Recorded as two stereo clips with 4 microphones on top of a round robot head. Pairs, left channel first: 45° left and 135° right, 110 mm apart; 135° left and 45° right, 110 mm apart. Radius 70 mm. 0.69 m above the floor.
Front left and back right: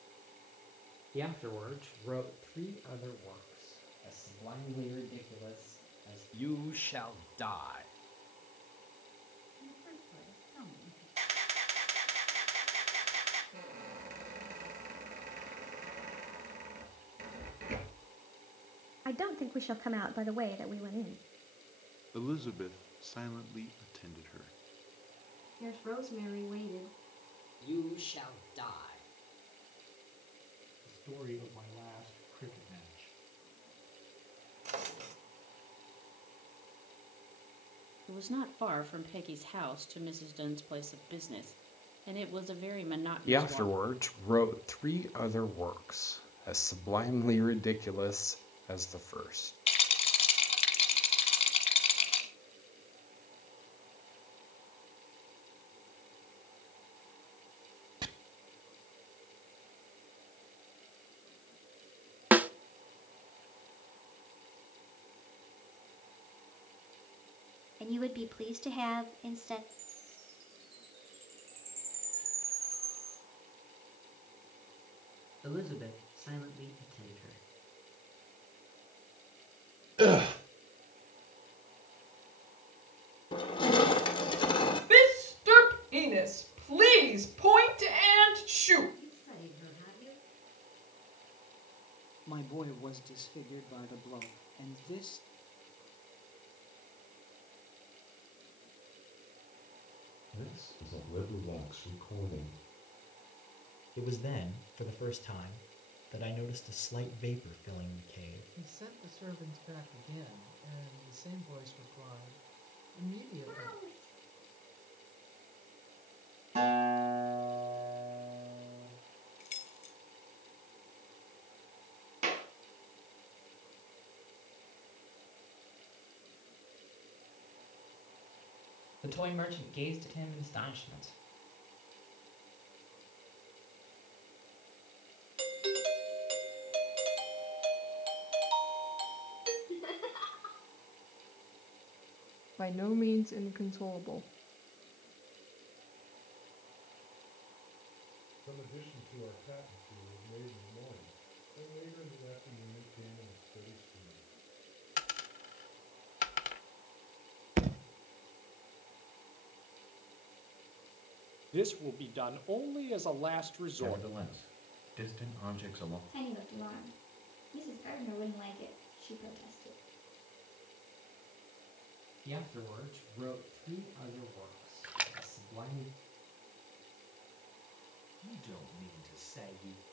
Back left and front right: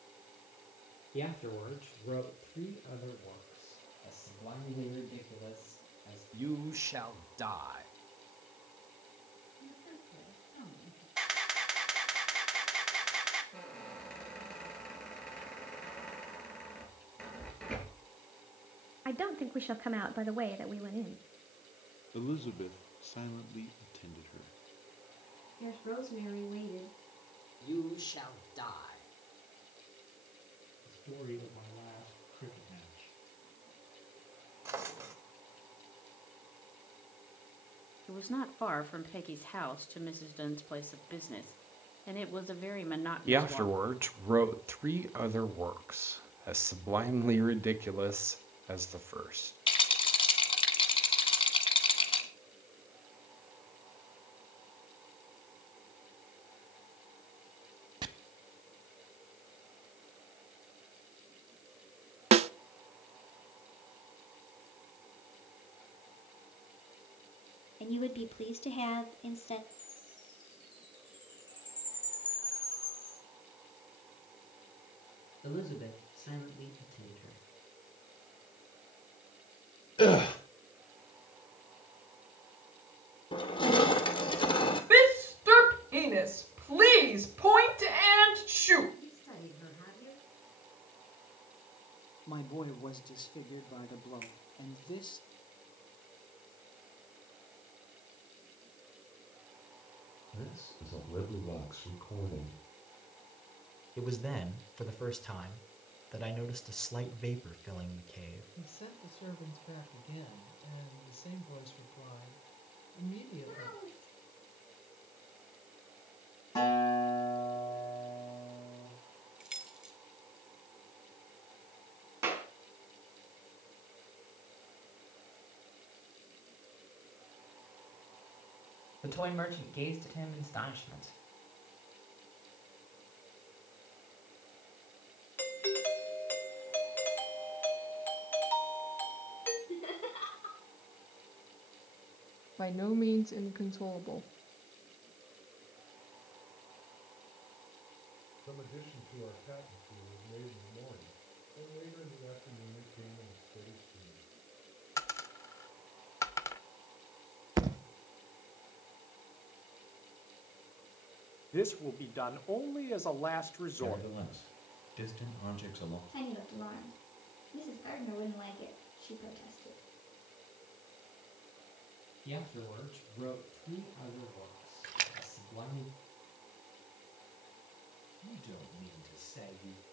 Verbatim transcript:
He afterwards wrote three other works, as sublimely ridiculous as You Shall Die. In the first place, tell me. I don't think we shall come out by the way that we went in. Elizabeth silently attended her. Miss Rosemary waited. You shall die. The story of my last cricket match. It was not far from Peggy's house to Missus Dunn's place of business, and it was a very monotonous He afterwards walk. wrote three other works, as sublimely ridiculous as the first. And you would be pleased to have, instead... Elizabeth silently attended her. Mister Penis, please point and shoot! You studied her, have you? My boy was disfigured by the blow, and this... This is a LibriVox recording. It was then, for the first time, that I noticed a slight vapor filling the cave. He sent the servants back again, and the same voice replied, immediately. The toy merchant gazed at him in astonishment. By no means inconsolable. Some addition to our tapestry was made in the morning, and later in the afternoon it came in a steady stream. This will be done only as a last resort. Nevertheless, distant objects along. Tiny looked alarmed. Missus Gardner wouldn't like it, she protested. He afterwards wrote three other works, as sublimely... You don't mean to say you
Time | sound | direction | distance
1.1 | a man speaking | 155° left | 2 m
6.3 | a man speaking | 10° right | 1.3 m
9.6 | a woman speaking | 115° left | 10 m
11.2 | a camera shutter | 130° right | 2.5 m
13.5 | a squeak | 145° right | 4 m
19.1 | a woman speaking | 105° right | 1.1 m
22.1 | a man speaking | 135° left | 1.4 m
25.6 | a woman speaking | 135° left | 7 m
27.6 | a man speaking | 85° left | 3 m
30.9 | a man speaking | 140° left | 7.5 m
34.6 | a drawer | 115° right | 1.6 m
38.1 | a woman speaking | 155° right | 1.8 m
43.3 | a man speaking | 5° left | 1.2 m
49.7 | a rattle | 90° left | 2.0 m
58.0 | chopping | 95° right | 0.7 m
62.3 | a snare drum | 60° right | 0.6 m
67.8 | a woman speaking | 145° left | 2.0 m
69.7 | a chime | 170° right | 4.5 m
75.4 | a man speaking | 145° left | 8 m
80.0 | a gasp | straight behind | 2.5 m
83.3 | crushing | 90° left | 2 m
84.9 | a shout | 120° right | 3 m
89.0 | a woman speaking | 70° left | 9.5 m
92.3 | a man speaking | 90° left | 1.7 m
94.2 | a finger snap | 120° right | 5 m
100.3 | a man speaking | 70° left | 3.5 m
104.0 | a man speaking | 50° left | 2 m
108.6 | a woman speaking | 170° left | 2.5 m
113.4 | a child speaking | 120° left | 7.5 m
116.5 | a guitar | 165° right | 7.5 m
119.4 | keys jangling | 35° left | 1.7 m
122.2 | a clap | 115° right | 5 m
129.0 | a woman speaking | 65° left | 4 m
135.4 | a doorbell | 155° right | 2 m
139.7 | laughter | 100° left | 2.5 m
142.6 | a woman speaking | 95° left | 1.2 m
148.4 | a man speaking | 75° left | 3.5 m
155.0 | a dropped coin | 70° left | 0.7 m
157.6 | a thud | 105° right | 0.5 m
161.5 | a man speaking | 160° right | 1.5 m
163.8 | a man speaking | 150° left | 4 m
166.1 | a woman speaking | 85° left | 9.5 m
172.2 | a man speaking | 170° left | 5 m
174.8 | a splash | 55° right | 0.9 m
178.2 | a man speaking | 140° left | 6 m